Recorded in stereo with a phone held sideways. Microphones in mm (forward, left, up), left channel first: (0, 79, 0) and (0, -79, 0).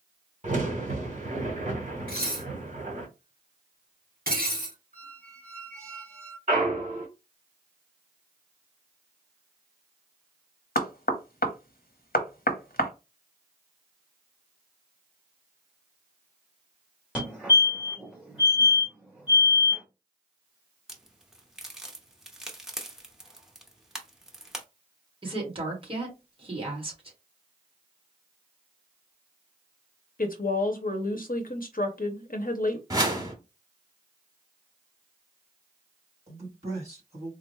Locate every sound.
0.4 s a crack: 50° right (ahead or behind), 1.5 m
2.1 s dishes clattering: 70° right (ahead or behind), 1.9 m
4.9 s a squeak: 60° right (ahead or behind), 2 m
6.5 s a clunk: 45° right (ahead or behind), 2.5 m
10.8 s knocking: 70° left (ahead or behind), 0.9 m
17.1 s a fire alarm: 10° right (ahead or behind), 1.6 m
20.9 s a crack: 5° right (ahead or behind), 0.7 m
25.2 s a woman speaking: 35° right (ahead or behind), 1.9 m
30.2 s a woman speaking: 65° left (ahead or behind), 0.6 m
32.9 s a whoosh: 25° right (ahead or behind), 1.2 m
36.3 s a man speaking: 45° right (ahead or behind), 2.5 m